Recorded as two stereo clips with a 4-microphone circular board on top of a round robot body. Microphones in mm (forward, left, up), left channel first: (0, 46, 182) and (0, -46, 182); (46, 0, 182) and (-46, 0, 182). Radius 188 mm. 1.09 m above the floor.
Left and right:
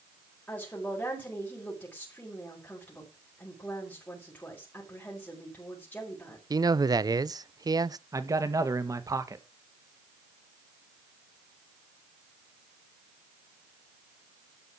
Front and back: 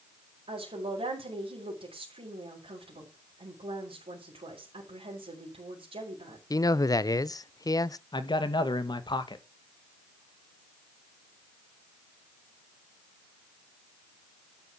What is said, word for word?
As for Lord Antony, he looked extremely uncomfortable and glanced once or twice apprehensively towards Jellyband. Do you know who that is? He asked. I've got another in my pocket.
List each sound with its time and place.
0.5 s a woman speaking: 165° left, 5 m
6.5 s a man speaking: 45° right, 0.9 m
8.1 s a man speaking: 35° right, 2 m